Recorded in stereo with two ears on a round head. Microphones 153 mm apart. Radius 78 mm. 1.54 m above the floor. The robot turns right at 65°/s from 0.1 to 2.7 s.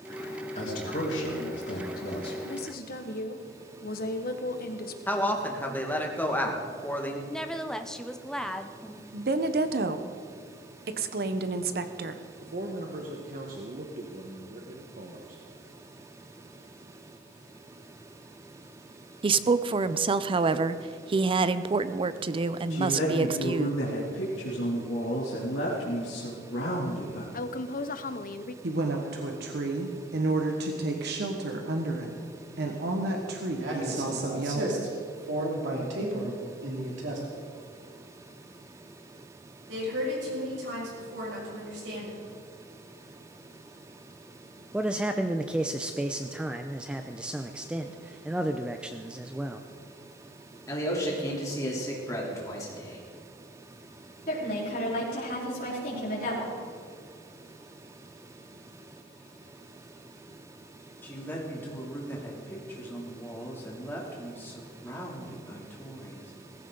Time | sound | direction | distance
0.6 | a man speaking | 40° left | 3 m
2.4 | a woman speaking | 75° left (ahead or behind) | 1.5 m
5.1 | a man speaking | 10° left (ahead or behind) | 1.9 m
7.3 | a woman speaking | 5° left (ahead or behind) | 0.7 m
9.1 | a woman speaking | 55° right (ahead or behind) | 1.0 m
12.4 | a man speaking | 50° right (ahead or behind) | 1.3 m
19.2 | a woman speaking | 30° right (ahead or behind) | 0.6 m
22.7 | a woman speaking | 85° left | 3 m
27.3 | a woman speaking | 50° left (ahead or behind) | 0.8 m
28.6 | a woman speaking | 70° right (ahead or behind) | 1.4 m
33.6 | a man speaking | 80° right | 3 m
39.7 | a woman speaking | 70° right (ahead or behind) | 6.5 m
44.7 | a man speaking | 5° right (ahead or behind) | 0.5 m
50.7 | a man speaking | 20° left (ahead or behind) | 3.5 m
54.3 | a woman speaking | 50° left (ahead or behind) | 4 m
61.0 | a woman speaking | 15° left (ahead or behind) | 3 m